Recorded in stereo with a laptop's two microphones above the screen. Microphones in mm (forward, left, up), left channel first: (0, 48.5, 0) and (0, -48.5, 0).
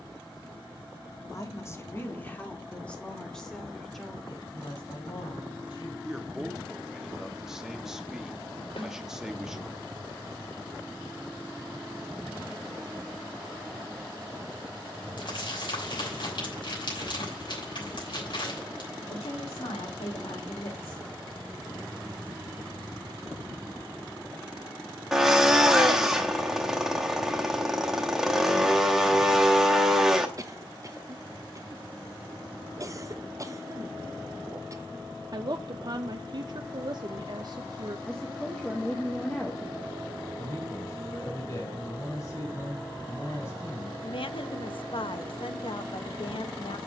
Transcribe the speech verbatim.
Life must really help those large cellular children. Yes, I know. We are both going at about the same speed. I should say we should. A faint smile played about your lips. I looked upon my future felicity as secure. I suppose you are maybe worn out. Every day. I want to see it more, more as fun. The man had been a spy sent out by the damned mountain.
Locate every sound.
1.3 s a woman speaking: 40° left (ahead or behind), 2 m; by 4.2 s centre (ahead or behind), 3.5 m
4.3 s a woman speaking: 55° left (ahead or behind), 6 m
6.0 s a man speaking: 5° right (ahead or behind), 1.5 m
8.8 s a snare drum: 80° left, 3 m
15.2 s crumpling: 60° left (ahead or behind), 5.5 m
19.1 s a woman speaking: 85° left, 2.5 m
25.1 s a drill: 5° right (ahead or behind), 1.0 m
30.4 s a cough: 35° right (ahead or behind), 0.7 m
35.3 s a woman speaking: 45° right (ahead or behind), 0.6 m
38.1 s a woman speaking: 10° left (ahead or behind), 1.5 m
40.4 s a man speaking: 40° left (ahead or behind), 5.5 m
44.0 s a woman speaking: 65° left (ahead or behind), 0.9 m